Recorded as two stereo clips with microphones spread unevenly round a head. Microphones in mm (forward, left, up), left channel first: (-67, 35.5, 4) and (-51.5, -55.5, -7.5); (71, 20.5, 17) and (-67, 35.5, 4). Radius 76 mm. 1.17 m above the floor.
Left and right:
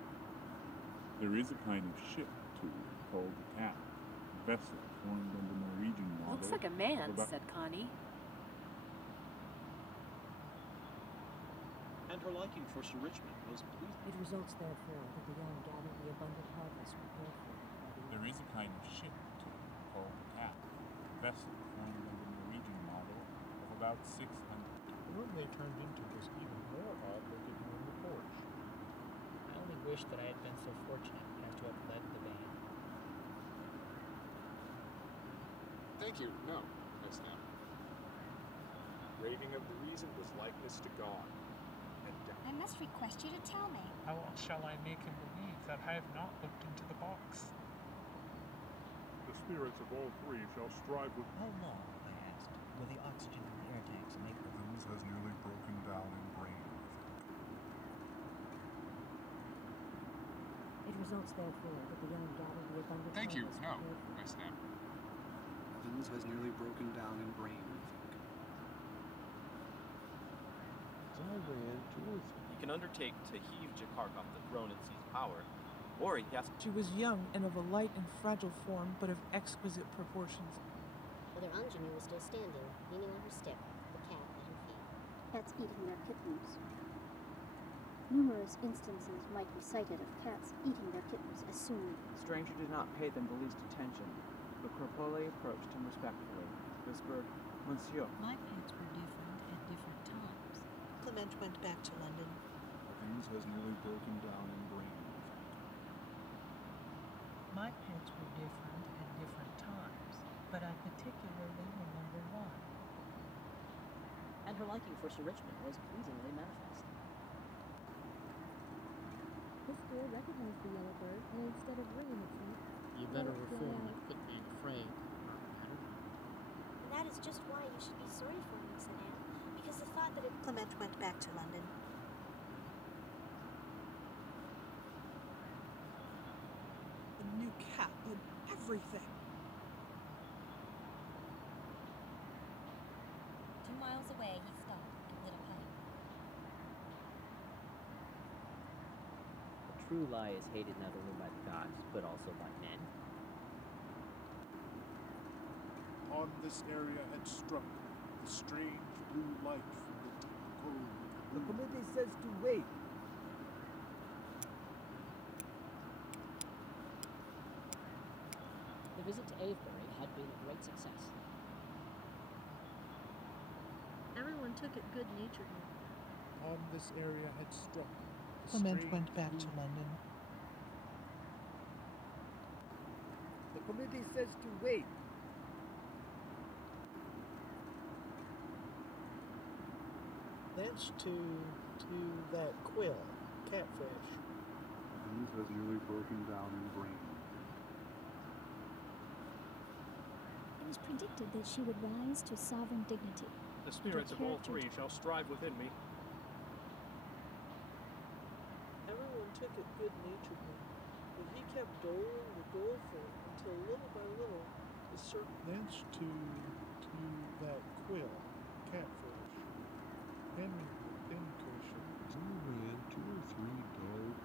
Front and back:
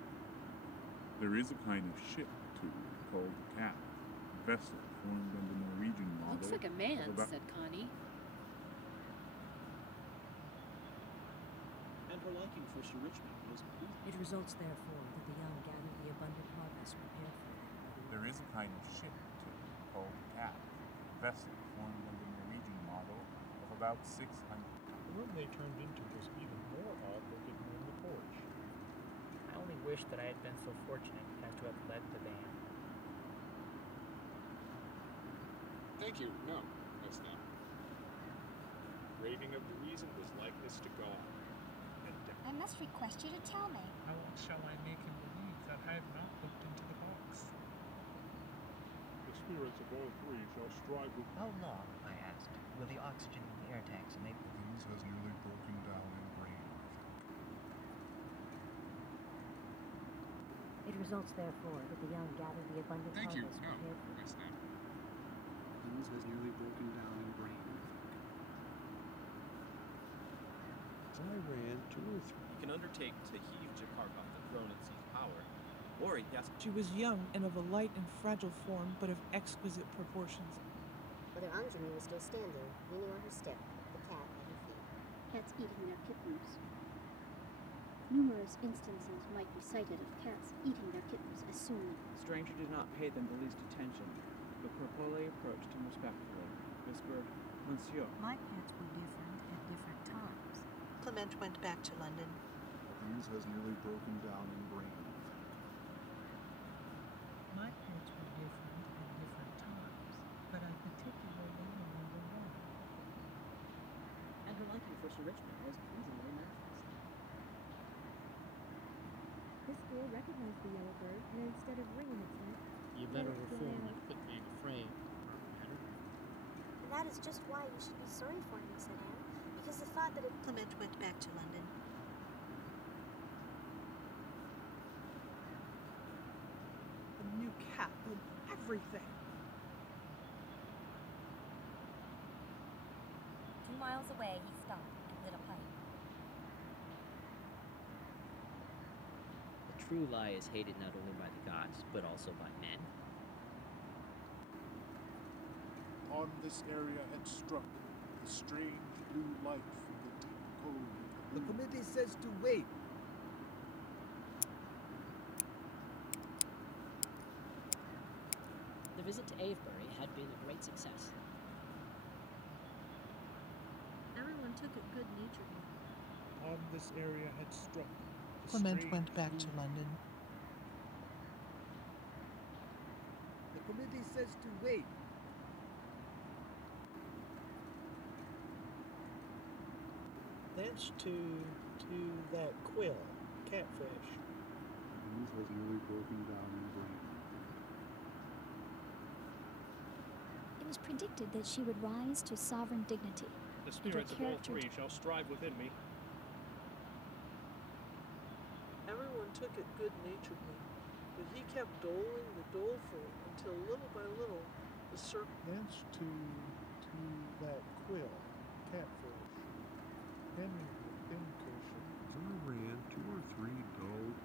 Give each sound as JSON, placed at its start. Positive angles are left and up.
{"t": 1.2, "sound": "a man speaking", "azimuth_deg": -35}
{"t": 6.3, "sound": "a woman speaking", "azimuth_deg": -145}
{"t": 12.1, "sound": "a man speaking", "azimuth_deg": -160}
{"t": 14.1, "sound": "a woman speaking", "azimuth_deg": -20}
{"t": 18.1, "sound": "a man speaking", "azimuth_deg": 105}
{"t": 25.1, "sound": "a man speaking", "azimuth_deg": 130}
{"t": 29.5, "sound": "a man speaking", "azimuth_deg": 100}
{"t": 36.0, "sound": "a man speaking", "azimuth_deg": 130}
{"t": 39.2, "sound": "a man speaking", "azimuth_deg": 150}
{"t": 42.4, "sound": "a woman speaking", "azimuth_deg": 115}
{"t": 44.1, "sound": "a woman speaking", "azimuth_deg": 180}
{"t": 49.2, "sound": "a man speaking", "azimuth_deg": -135}
{"t": 51.4, "sound": "a man speaking", "azimuth_deg": 90}
{"t": 54.4, "sound": "a man speaking", "azimuth_deg": 160}
{"t": 60.9, "sound": "a woman speaking", "azimuth_deg": 95}
{"t": 63.1, "sound": "a man speaking", "azimuth_deg": 180}
{"t": 65.7, "sound": "a man speaking", "azimuth_deg": -170}
{"t": 71.1, "sound": "a man speaking", "azimuth_deg": 35}
{"t": 72.5, "sound": "a man speaking", "azimuth_deg": 175}
{"t": 76.6, "sound": "a woman speaking", "azimuth_deg": 135}
{"t": 81.3, "sound": "a woman speaking", "azimuth_deg": 105}
{"t": 85.3, "sound": "a woman speaking", "azimuth_deg": 155}
{"t": 92.1, "sound": "a woman speaking", "azimuth_deg": 150}
{"t": 98.2, "sound": "a woman speaking", "azimuth_deg": 100}
{"t": 101.0, "sound": "a woman speaking", "azimuth_deg": 90}
{"t": 102.9, "sound": "a man speaking", "azimuth_deg": 115}
{"t": 107.5, "sound": "a woman speaking", "azimuth_deg": -165}
{"t": 114.5, "sound": "a man speaking", "azimuth_deg": -170}
{"t": 119.7, "sound": "a woman speaking", "azimuth_deg": 135}
{"t": 123.0, "sound": "a man speaking", "azimuth_deg": 130}
{"t": 126.8, "sound": "a woman speaking", "azimuth_deg": 110}
{"t": 130.4, "sound": "a woman speaking", "azimuth_deg": 160}
{"t": 137.2, "sound": "a woman speaking", "azimuth_deg": -90}
{"t": 143.6, "sound": "a woman speaking", "azimuth_deg": 95}
{"t": 149.7, "sound": "a man speaking", "azimuth_deg": -15}
{"t": 155.9, "sound": "a man speaking", "azimuth_deg": 120}
{"t": 161.3, "sound": "a man speaking", "azimuth_deg": -10}
{"t": 164.4, "sound": "scissors", "azimuth_deg": -5}
{"t": 169.0, "sound": "a man speaking", "azimuth_deg": 40}
{"t": 174.2, "sound": "a woman speaking", "azimuth_deg": 180}
{"t": 176.2, "sound": "a man speaking", "azimuth_deg": 130}
{"t": 178.5, "sound": "a woman speaking", "azimuth_deg": 50}
{"t": 183.6, "sound": "a man speaking", "azimuth_deg": 175}
{"t": 190.5, "sound": "a man speaking", "azimuth_deg": 130}
{"t": 194.9, "sound": "a man speaking", "azimuth_deg": -150}
{"t": 200.6, "sound": "a woman speaking", "azimuth_deg": 85}
{"t": 203.6, "sound": "a man speaking", "azimuth_deg": 140}
{"t": 208.9, "sound": "a woman speaking", "azimuth_deg": 85}
{"t": 215.4, "sound": "a man speaking", "azimuth_deg": -70}
{"t": 222.0, "sound": "a man speaking", "azimuth_deg": 100}